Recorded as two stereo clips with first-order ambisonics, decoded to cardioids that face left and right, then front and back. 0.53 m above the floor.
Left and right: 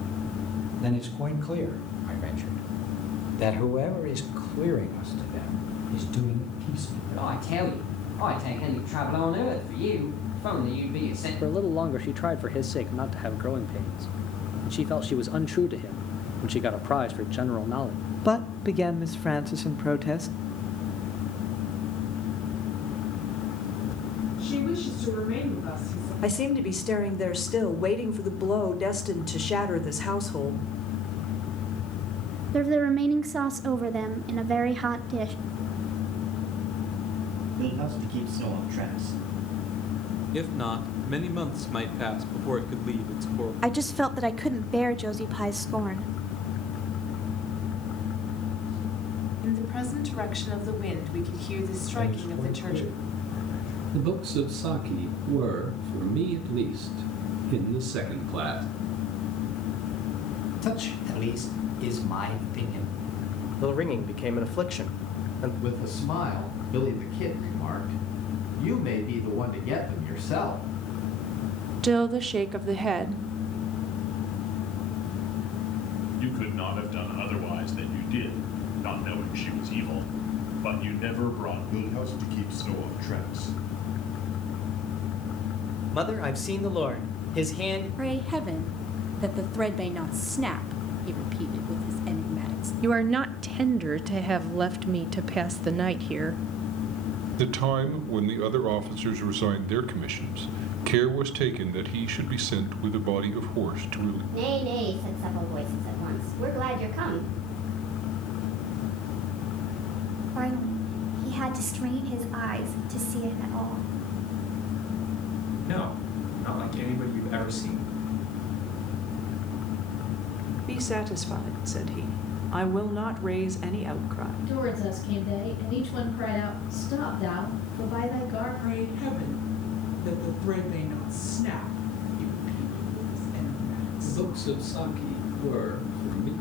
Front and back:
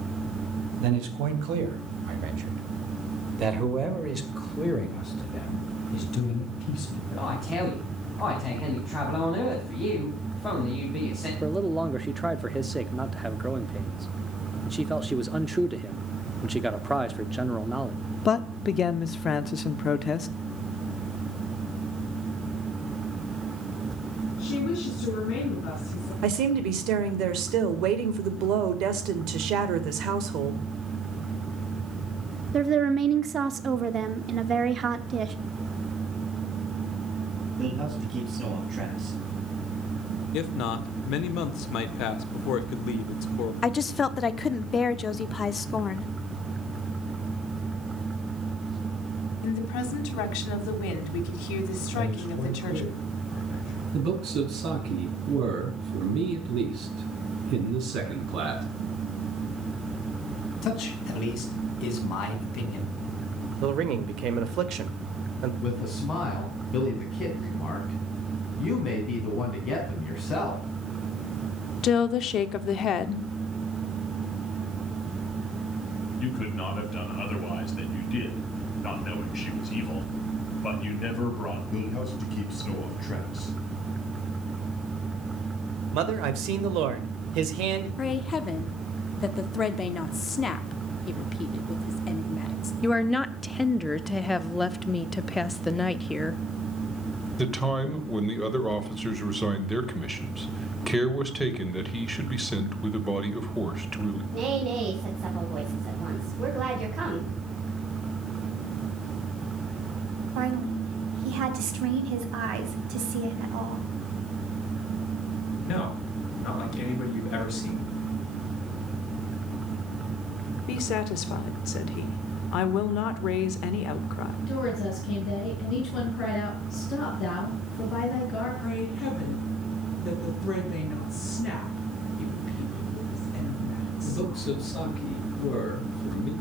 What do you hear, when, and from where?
0.8 s a man speaking: 170° left, 3.5 m; by 7.0 s 55° left, 4 m
7.1 s a man speaking: 75° left, 4 m
11.4 s a man speaking: 105° left, 0.7 m
18.2 s a man speaking: 25° left, 0.7 m
24.4 s a woman speaking: 40° left, 7.5 m
26.2 s a woman speaking: 150° left, 2.5 m
32.5 s a woman speaking: 140° right, 0.8 m
37.6 s a man speaking: 115° right, 3.5 m
40.3 s a man speaking: 15° left, 1.8 m
43.6 s a woman speaking: 5° right, 0.8 m
49.4 s a woman speaking: 20° left, 3 m
51.9 s a man speaking: 45° left, 9 m
53.9 s a man speaking: 145° right, 5.5 m
60.6 s a man speaking: 50° left, 5 m
63.6 s a man speaking: 145° left, 1.9 m
65.6 s a man speaking: 65° left, 4 m
71.8 s a woman speaking: 30° right, 1.1 m
76.2 s a man speaking: 75° left, 4 m
81.7 s a man speaking: 80° left, 3.5 m
85.9 s a man speaking: 160° left, 2 m
88.0 s a woman speaking: 5° right, 1.0 m
92.8 s a woman speaking: 70° right, 0.7 m
97.4 s a man speaking: 95° right, 2 m
104.3 s a woman speaking: 120° right, 3 m
110.3 s a woman speaking: 155° right, 4 m
115.6 s a man speaking: 55° left, 7 m
120.7 s a woman speaking: straight ahead, 1.8 m
124.5 s a woman speaking: 60° left, 7 m
128.6 s a woman speaking: 75° left, 7 m
134.1 s a man speaking: 75° left, 7.5 m